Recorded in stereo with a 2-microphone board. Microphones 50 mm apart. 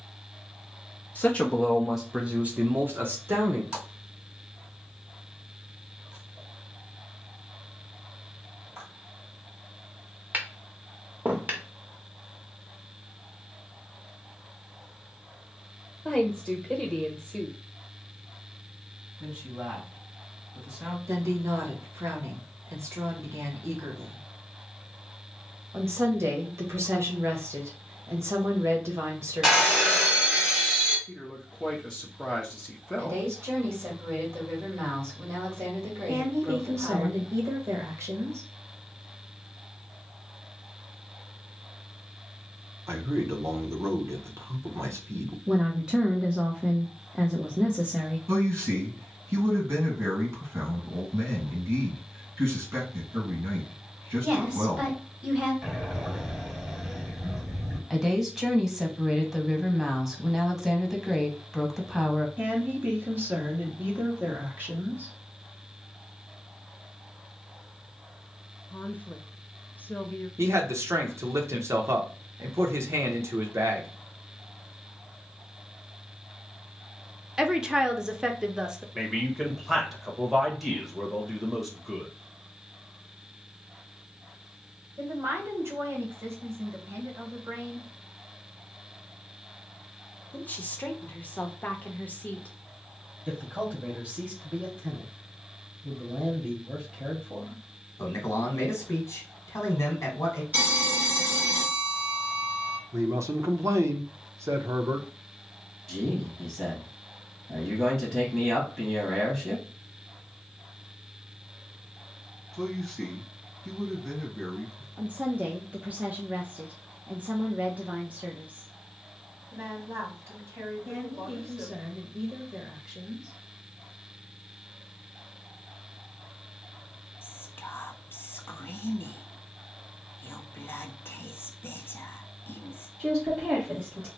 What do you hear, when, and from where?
1.1 s a man speaking: 30° left (ahead or behind), 0.7 m; by 3.6 s 55° right (ahead or behind), 1.1 m
3.7 s a splash: 25° right (ahead or behind), 1.8 m
10.3 s tapping: 35° right (ahead or behind), 0.7 m
16.1 s a woman speaking: 5° left (ahead or behind), 0.8 m
19.2 s a man speaking: 20° right (ahead or behind), 1.9 m
21.1 s a woman speaking: 65° right (ahead or behind), 1.2 m
25.7 s a woman speaking: 60° right (ahead or behind), 1.3 m
29.4 s breaking glass: 15° right (ahead or behind), 1.3 m
31.1 s a man speaking: 10° left (ahead or behind), 0.8 m
33.0 s a woman speaking: 55° right (ahead or behind), 1.7 m
36.1 s a woman speaking: 65° right (ahead or behind), 1.2 m
42.9 s a man speaking: 65° right (ahead or behind), 0.8 m
45.5 s a woman speaking: 15° right (ahead or behind), 0.6 m
48.3 s a man speaking: 60° right (ahead or behind), 1.9 m
54.2 s a woman speaking: 25° right (ahead or behind), 1.8 m
55.6 s breathing: 15° right (ahead or behind), 1.6 m
57.9 s a woman speaking: centre (ahead or behind), 1.0 m
62.4 s a woman speaking: 40° right (ahead or behind), 1.3 m
68.7 s a woman speaking: 40° left (ahead or behind), 0.6 m
70.4 s a man speaking: 65° right (ahead or behind), 0.8 m
77.4 s a woman speaking: 10° right (ahead or behind), 0.6 m
79.0 s a man speaking: 5° right (ahead or behind), 1.1 m
85.0 s a woman speaking: 60° right (ahead or behind), 1.0 m
90.3 s a woman speaking: 30° left (ahead or behind), 0.7 m
93.3 s a man speaking: 15° right (ahead or behind), 0.9 m
98.0 s a man speaking: 70° left (ahead or behind), 1.1 m
100.5 s a phone ringing: 40° right (ahead or behind), 1.4 m
102.9 s a man speaking: 75° right (ahead or behind), 0.6 m
105.9 s a man speaking: 10° right (ahead or behind), 1.5 m
112.5 s a man speaking: 5° left (ahead or behind), 1.3 m
115.0 s a woman speaking: 30° right (ahead or behind), 0.5 m
119.5 s a woman speaking: 65° right (ahead or behind), 1.7 m
120.8 s a woman speaking: 15° right (ahead or behind), 1.3 m
127.2 s whispering: 45° left (ahead or behind), 0.5 m
133.0 s a woman speaking: 30° right (ahead or behind), 1.2 m